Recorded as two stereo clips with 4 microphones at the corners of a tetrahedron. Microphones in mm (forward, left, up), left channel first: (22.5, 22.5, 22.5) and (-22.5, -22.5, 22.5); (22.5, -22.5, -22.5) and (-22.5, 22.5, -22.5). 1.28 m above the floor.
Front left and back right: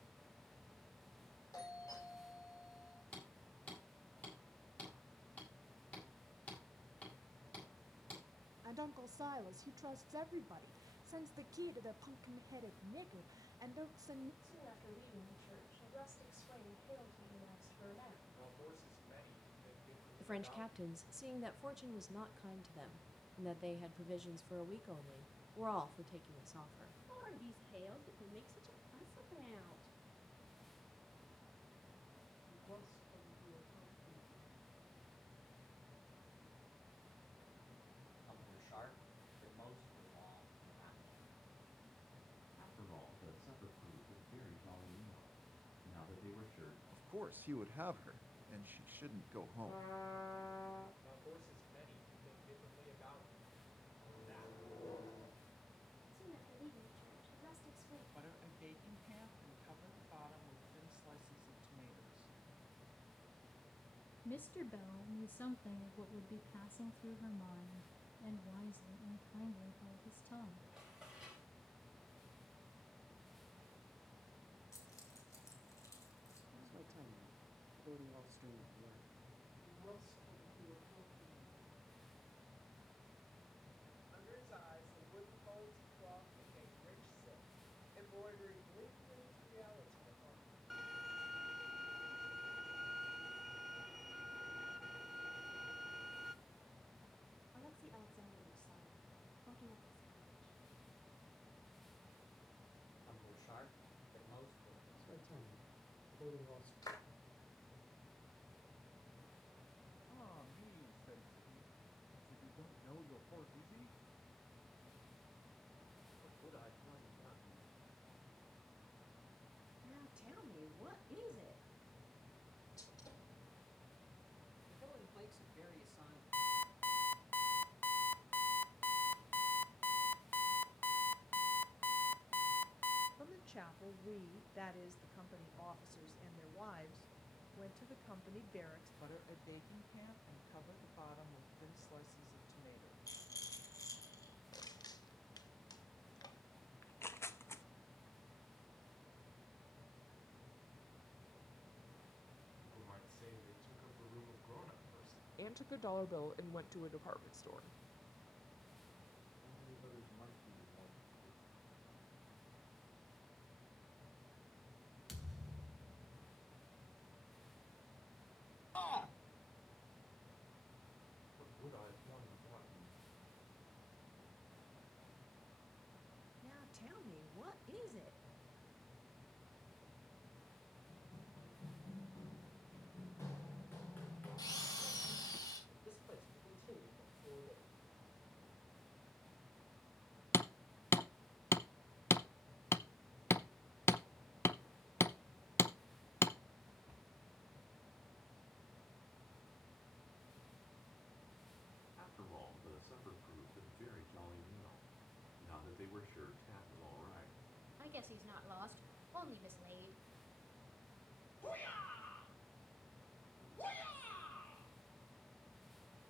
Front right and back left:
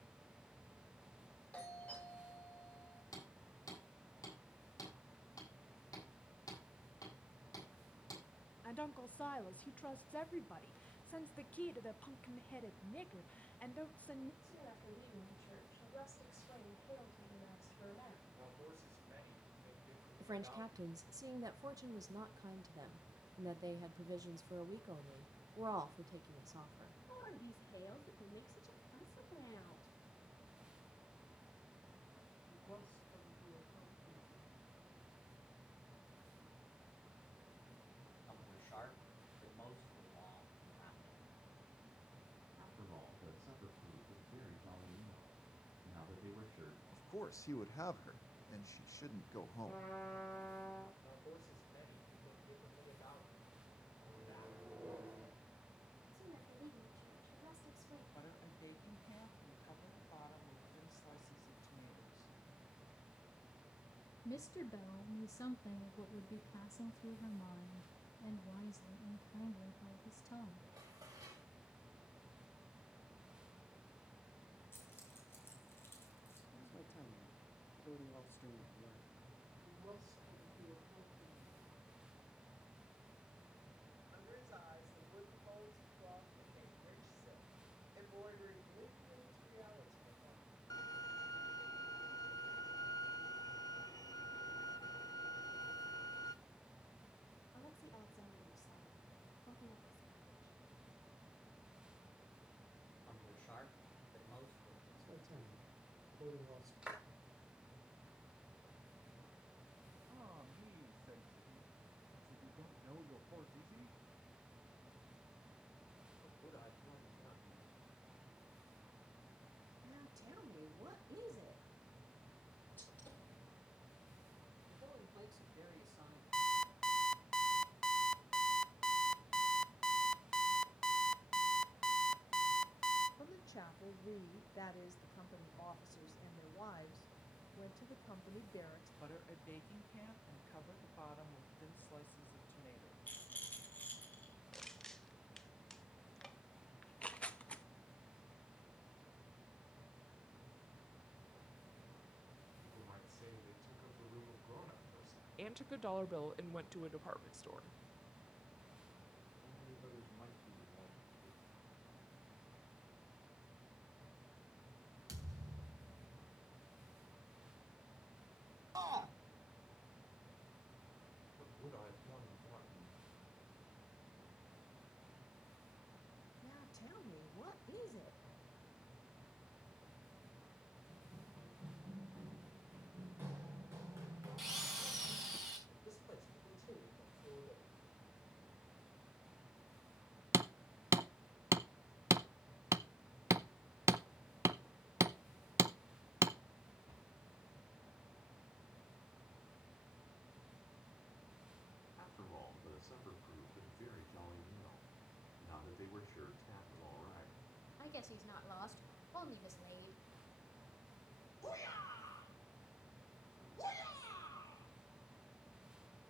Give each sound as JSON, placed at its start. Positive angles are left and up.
{"t": 1.5, "sound": "a doorbell", "azimuth_deg": 25, "distance_m": 5.5}
{"t": 3.1, "sound": "hammering", "azimuth_deg": -20, "distance_m": 7.0}
{"t": 8.6, "sound": "a woman speaking", "azimuth_deg": -110, "distance_m": 0.8}
{"t": 14.4, "sound": "a woman speaking", "azimuth_deg": 0, "distance_m": 7.5}
{"t": 18.4, "sound": "a man speaking", "azimuth_deg": 90, "distance_m": 5.5}
{"t": 20.2, "sound": "a woman speaking", "azimuth_deg": 140, "distance_m": 1.4}
{"t": 27.1, "sound": "a woman speaking", "azimuth_deg": -40, "distance_m": 1.9}
{"t": 32.5, "sound": "a woman speaking", "azimuth_deg": 25, "distance_m": 8.0}
{"t": 38.3, "sound": "a man speaking", "azimuth_deg": 20, "distance_m": 8.5}
{"t": 42.6, "sound": "a man speaking", "azimuth_deg": 100, "distance_m": 3.0}
{"t": 46.9, "sound": "a man speaking", "azimuth_deg": -75, "distance_m": 0.8}
{"t": 49.6, "sound": "a trumpet", "azimuth_deg": 30, "distance_m": 6.5}
{"t": 51.0, "sound": "a man speaking", "azimuth_deg": -30, "distance_m": 5.0}
{"t": 54.0, "sound": "a microwave", "azimuth_deg": 75, "distance_m": 4.0}
{"t": 56.1, "sound": "a woman speaking", "azimuth_deg": 140, "distance_m": 4.0}
{"t": 58.1, "sound": "a woman speaking", "azimuth_deg": -60, "distance_m": 2.5}
{"t": 64.2, "sound": "a woman speaking", "azimuth_deg": -15, "distance_m": 1.0}
{"t": 70.7, "sound": "dishes clattering", "azimuth_deg": 145, "distance_m": 5.5}
{"t": 74.7, "sound": "keys jangling", "azimuth_deg": 10, "distance_m": 4.0}
{"t": 76.5, "sound": "a man speaking", "azimuth_deg": -95, "distance_m": 1.4}
{"t": 79.6, "sound": "a woman speaking", "azimuth_deg": 130, "distance_m": 6.5}
{"t": 84.1, "sound": "a woman speaking", "azimuth_deg": 120, "distance_m": 7.0}
{"t": 90.7, "sound": "a violin", "azimuth_deg": -45, "distance_m": 0.5}
{"t": 97.5, "sound": "a woman speaking", "azimuth_deg": -30, "distance_m": 2.5}
{"t": 103.1, "sound": "a man speaking", "azimuth_deg": 25, "distance_m": 6.0}
{"t": 104.9, "sound": "a man speaking", "azimuth_deg": 115, "distance_m": 5.5}
{"t": 106.8, "sound": "a clap", "azimuth_deg": 60, "distance_m": 5.5}
{"t": 110.1, "sound": "a man speaking", "azimuth_deg": 95, "distance_m": 1.5}
{"t": 116.2, "sound": "a man speaking", "azimuth_deg": -10, "distance_m": 3.5}
{"t": 119.8, "sound": "a woman speaking", "azimuth_deg": 150, "distance_m": 3.0}
{"t": 122.8, "sound": "a gunshot", "azimuth_deg": 15, "distance_m": 9.0}
{"t": 124.7, "sound": "a man speaking", "azimuth_deg": 140, "distance_m": 3.5}
{"t": 126.3, "sound": "an alarm clock", "azimuth_deg": 30, "distance_m": 0.5}
{"t": 133.2, "sound": "a woman speaking", "azimuth_deg": -35, "distance_m": 1.2}
{"t": 139.0, "sound": "a woman speaking", "azimuth_deg": 15, "distance_m": 1.7}
{"t": 143.1, "sound": "a rattle", "azimuth_deg": 20, "distance_m": 2.5}
{"t": 144.5, "sound": "crushing", "azimuth_deg": 40, "distance_m": 0.8}
{"t": 146.8, "sound": "tearing paper", "azimuth_deg": 20, "distance_m": 0.7}
{"t": 152.6, "sound": "a man speaking", "azimuth_deg": 120, "distance_m": 7.5}
{"t": 155.4, "sound": "a woman speaking", "azimuth_deg": 55, "distance_m": 0.6}
{"t": 159.4, "sound": "a man speaking", "azimuth_deg": 25, "distance_m": 7.0}
{"t": 165.1, "sound": "a thud", "azimuth_deg": 135, "distance_m": 3.0}
{"t": 168.8, "sound": "a shout", "azimuth_deg": 110, "distance_m": 1.2}
{"t": 171.4, "sound": "a man speaking", "azimuth_deg": 25, "distance_m": 6.0}
{"t": 176.4, "sound": "a woman speaking", "azimuth_deg": -50, "distance_m": 1.5}
{"t": 180.9, "sound": "running footsteps", "azimuth_deg": 55, "distance_m": 5.0}
{"t": 184.4, "sound": "a drill", "azimuth_deg": 50, "distance_m": 5.5}
{"t": 185.7, "sound": "a man speaking", "azimuth_deg": -10, "distance_m": 6.0}
{"t": 190.3, "sound": "hammering", "azimuth_deg": 95, "distance_m": 0.6}
{"t": 196.9, "sound": "a cupboard door", "azimuth_deg": 160, "distance_m": 5.0}
{"t": 202.0, "sound": "a man speaking", "azimuth_deg": -10, "distance_m": 4.0}
{"t": 207.8, "sound": "a woman speaking", "azimuth_deg": -80, "distance_m": 1.9}
{"t": 211.4, "sound": "a shout", "azimuth_deg": -20, "distance_m": 4.0}